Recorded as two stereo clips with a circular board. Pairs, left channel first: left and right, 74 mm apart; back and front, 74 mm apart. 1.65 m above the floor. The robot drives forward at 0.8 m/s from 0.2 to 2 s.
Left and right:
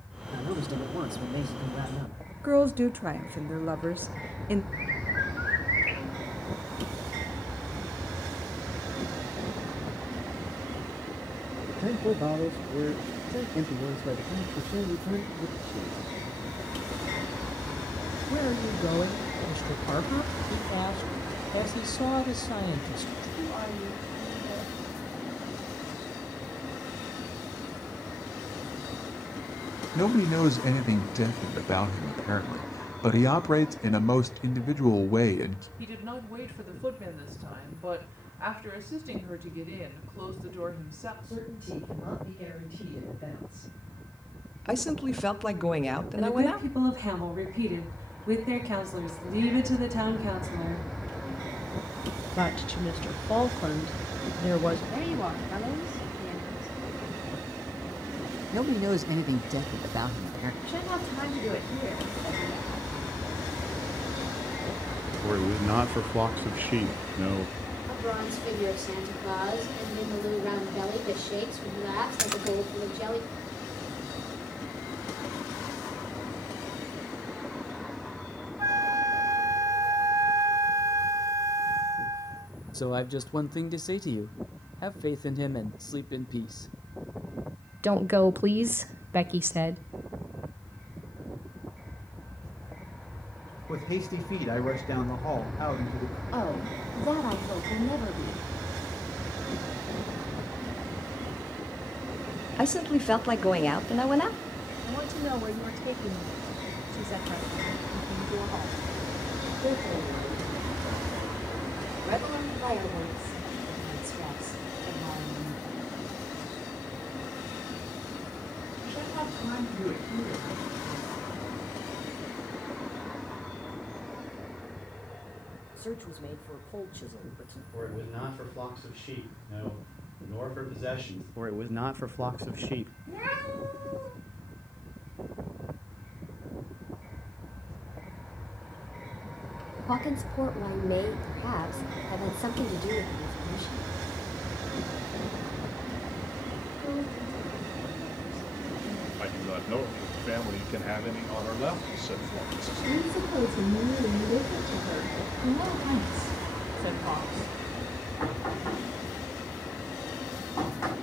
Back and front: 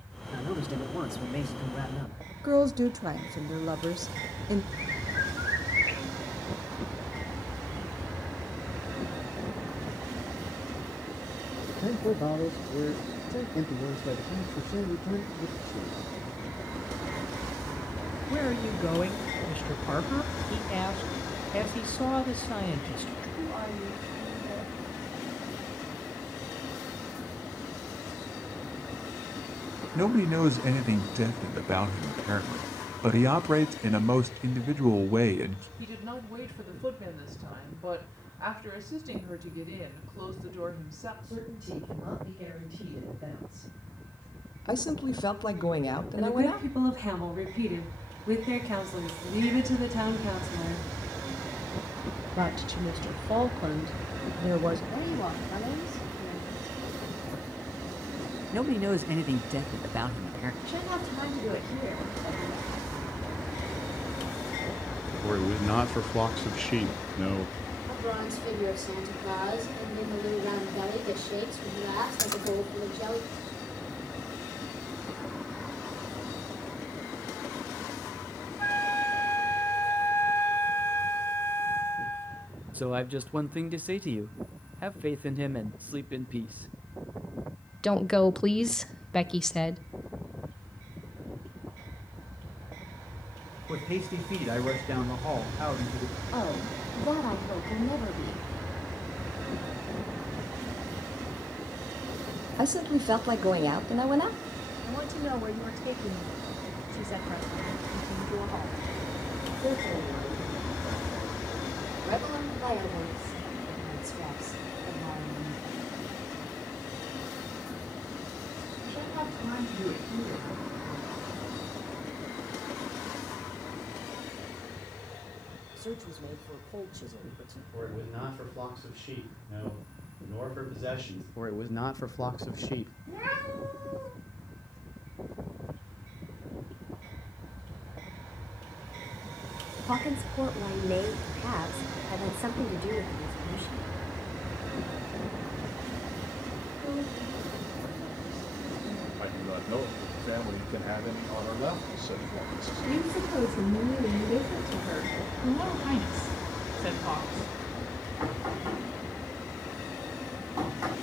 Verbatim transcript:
Now, nobody's done it once when Maisie's been wrapped up. Girls do triumph in their lovers. In ten full bottles were ten empty ones by the time Trishane returned with the cheese. Where are you going, Mister Parker? He asked, as he saw the scientist. Who are you? Nobody knows anything definite about him, apparently, but he operates in a most individual way and... He did not wait for the footman this time, but after assisting her to get in, closed the door himself. Certainty cannot be guaranteed in advance. I simply felt like going out, then and I went out. The good people of Hamel repeated, with their counselors, leave it to the town councillor. But to Mister Falkland, there was... There you are, fellows. Nobody knows anything definite about him, apparently. Should have time to do it here. For it was not for flocks of sheep, no. A bronze figure of Santa Claus, and then a little round belly that shakes and laughs like a bowl full of jelly. So I've just one thing to say to you. Have faith in him and sleep in peace. Don't go, please, Becky said. With hasty feet, I rushed down the hall, out into the... Oh, that I hope will never be. I simply felt like going out, and I went out. I want to know where you are taking me, she said presently, and came to a halt. Filtering light. Revel in fireworks, and steps, and Halloween. Time to do it here. Search was made for a cold chisel, but for it was not for flocks of sheep, no, nor for possessions, for it was not for flocks of sheep. Hawkins' port wine may, perhaps, have had something to do with the information. I do not know if the family can have any honor left, said Florence. Do you suppose he knew and indifferent to her? No, thanks, said Fox.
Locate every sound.
0.3 s a man speaking: 65° right, 2 m; by 2.2 s 105° right, 1.9 m
2.4 s a woman speaking: 30° right, 0.7 m
4.7 s a bird: 20° right, 4.5 m
11.7 s a man speaking: 150° right, 0.8 m
18.3 s a man speaking: 110° left, 0.9 m
23.4 s a woman speaking: 45° left, 5 m
29.9 s a man speaking: 50° left, 0.7 m
35.8 s a woman speaking: 35° right, 3 m
41.2 s a man speaking: 25° left, 6.5 m
44.6 s a woman speaking: 175° left, 1.3 m
46.2 s a woman speaking: 40° right, 4 m
52.4 s a woman speaking: 15° left, 1.4 m
54.9 s a woman speaking: 170° right, 2.5 m
58.5 s a man speaking: 55° right, 0.7 m
60.6 s a woman speaking: 25° left, 4 m
65.2 s a man speaking: 105° right, 0.5 m
67.9 s a woman speaking: 20° right, 5.5 m
72.2 s a splash: 170° right, 1.2 m
78.6 s a flute: 130° right, 0.7 m
82.7 s a man speaking: 70° left, 0.5 m
87.8 s a woman speaking: 105° right, 0.6 m
93.7 s a man speaking: 55° left, 2 m
96.3 s a woman speaking: 140° left, 1.5 m
102.6 s a woman speaking: 10° left, 1.2 m
104.9 s a woman speaking: 45° right, 1.6 m
109.6 s a man speaking: 55° right, 2.5 m
112.0 s a woman speaking: 30° right, 4.5 m
118.8 s a woman speaking: 30° left, 10 m
125.8 s a man speaking: 25° left, 1.8 m
127.7 s a man speaking: 15° left, 6 m
131.4 s a man speaking: 145° right, 0.7 m
133.1 s a cat meowing: 35° right, 4.5 m
139.9 s a woman speaking: 60° left, 1.3 m
146.8 s a woman speaking: 35° left, 8 m
149.2 s a man speaking: 5° right, 2 m
152.8 s a woman speaking: 80° right, 3 m
155.4 s a woman speaking: 75° right, 3.5 m
158.2 s knocking: 35° left, 7.5 m